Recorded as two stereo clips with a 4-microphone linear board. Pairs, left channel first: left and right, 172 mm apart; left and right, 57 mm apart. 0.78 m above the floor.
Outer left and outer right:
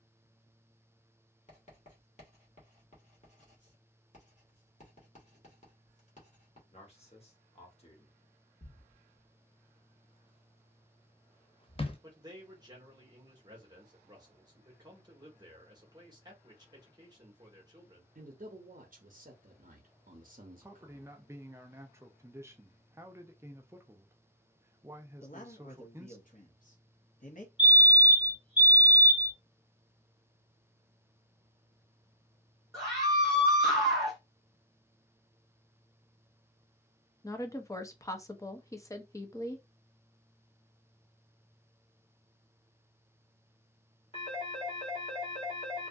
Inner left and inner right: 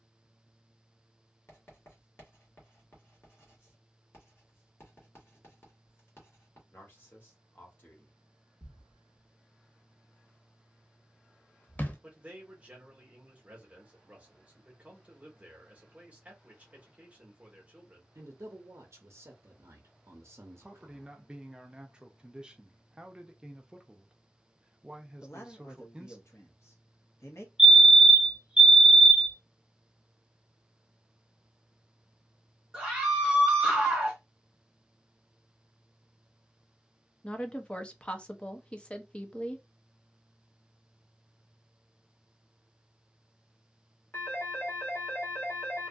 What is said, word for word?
Narcissist, off-duty. But they were generally English residents of Brussels who had come to live there as a place at which education for their children. And a double watch was set that night on the sun's property not being our natural condition. How did it gain a foothold? Why has the latter social are the Rio Trans. They make Not a divorce possible, he said feebly.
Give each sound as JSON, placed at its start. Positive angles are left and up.
{"t": 1.5, "sound": "writing", "side_deg": 45, "distance_m": 1.4}
{"t": 6.7, "sound": "a man speaking", "side_deg": 40, "distance_m": 1.3}
{"t": 8.6, "sound": "a thud", "side_deg": 35, "distance_m": 0.6}
{"t": 12.0, "sound": "a man speaking", "side_deg": -25, "distance_m": 1.0}
{"t": 18.1, "sound": "a man speaking", "side_deg": -50, "distance_m": 0.7}
{"t": 20.6, "sound": "a man speaking", "side_deg": -15, "distance_m": 0.5}
{"t": 25.2, "sound": "a man speaking", "side_deg": 50, "distance_m": 0.8}
{"t": 27.6, "sound": "a fire alarm", "side_deg": -5, "distance_m": 1.6}
{"t": 32.7, "sound": "a scream", "side_deg": 0, "distance_m": 1.3}
{"t": 37.2, "sound": "a woman speaking", "side_deg": 20, "distance_m": 0.5}
{"t": 44.1, "sound": "a phone ringing", "side_deg": 35, "distance_m": 1.2}